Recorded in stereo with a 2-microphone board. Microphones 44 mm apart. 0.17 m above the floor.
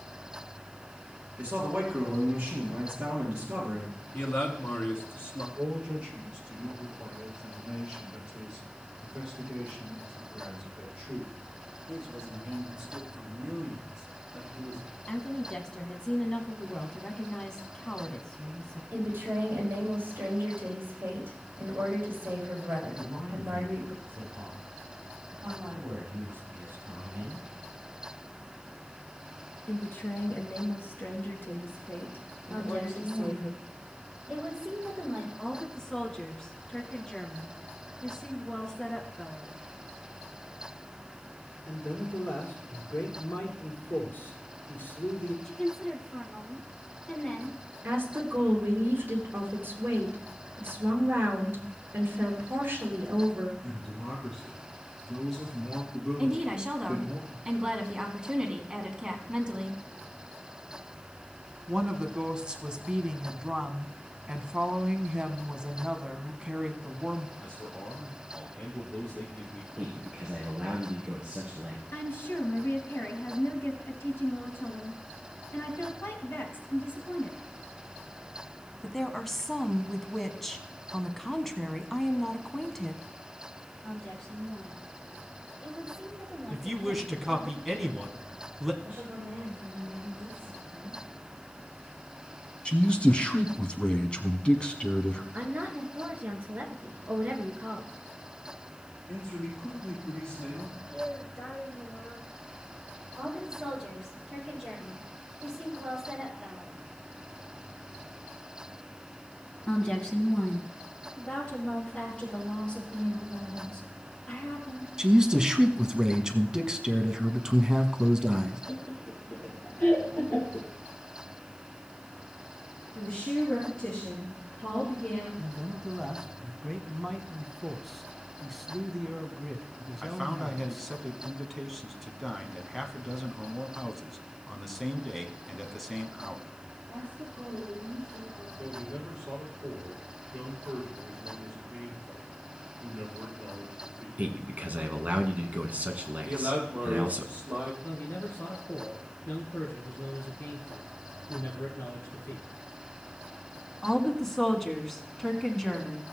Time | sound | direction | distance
1.4 | a man speaking | 30° right (ahead or behind) | 3.5 m
4.1 | a man speaking | 50° left (ahead or behind) | 1.9 m
5.6 | a man speaking | 25° right (ahead or behind) | 7.5 m
11.9 | a man speaking | 20° right (ahead or behind) | 3 m
15.1 | a woman speaking | 20° left (ahead or behind) | 1.0 m
18.9 | a woman speaking | 50° right (ahead or behind) | 5 m
22.9 | a man speaking | 50° right (ahead or behind) | 5.5 m
29.7 | a woman speaking | 50° left (ahead or behind) | 2 m
32.5 | a woman speaking | 25° right (ahead or behind) | 7 m
35.4 | a woman speaking | 15° left (ahead or behind) | 2.5 m
41.7 | a man speaking | 45° left (ahead or behind) | 5.5 m
45.4 | a woman speaking | 10° left (ahead or behind) | 3.5 m
47.8 | a woman speaking | 50° right (ahead or behind) | 3 m
53.6 | a man speaking | 5° left (ahead or behind) | 3 m
56.2 | a woman speaking | 20° right (ahead or behind) | 1.7 m
61.7 | a woman speaking | 20° right (ahead or behind) | 1.0 m
67.4 | a man speaking | 25° left (ahead or behind) | 2.5 m
69.8 | a man speaking | 20° right (ahead or behind) | 3 m
71.9 | a woman speaking | 65° left (ahead or behind) | 3.5 m
78.8 | a woman speaking | 5° left (ahead or behind) | 1.0 m
83.8 | a woman speaking | 10° left (ahead or behind) | 6.5 m
86.5 | a woman speaking | centre (ahead or behind) | 1.5 m
88.8 | a woman speaking | 30° right (ahead or behind) | 5.5 m
92.7 | a man speaking | 25° left (ahead or behind) | 1.2 m
95.3 | a woman speaking | 40° right (ahead or behind) | 2.5 m
99.1 | a man speaking | 15° left (ahead or behind) | 6 m
100.9 | a woman speaking | 20° left (ahead or behind) | 5.5 m
103.2 | a woman speaking | 10° right (ahead or behind) | 6 m
109.7 | a woman speaking | 20° left (ahead or behind) | 1.7 m
111.2 | a woman speaking | 25° left (ahead or behind) | 4.5 m
115.0 | a man speaking | 15° right (ahead or behind) | 1.1 m
118.7 | laughter | 40° left (ahead or behind) | 2.5 m
123.0 | a woman speaking | 20° left (ahead or behind) | 4 m
125.4 | a man speaking | centre (ahead or behind) | 1.1 m
130.0 | a man speaking | centre (ahead or behind) | 1.2 m
136.9 | a woman speaking | 45° right (ahead or behind) | 5 m
138.6 | a man speaking | 25° right (ahead or behind) | 7 m
144.2 | a man speaking | 35° right (ahead or behind) | 1.4 m
146.2 | a man speaking | 35° right (ahead or behind) | 4 m
147.8 | a man speaking | 45° left (ahead or behind) | 2.5 m
153.8 | a woman speaking | 10° left (ahead or behind) | 1.9 m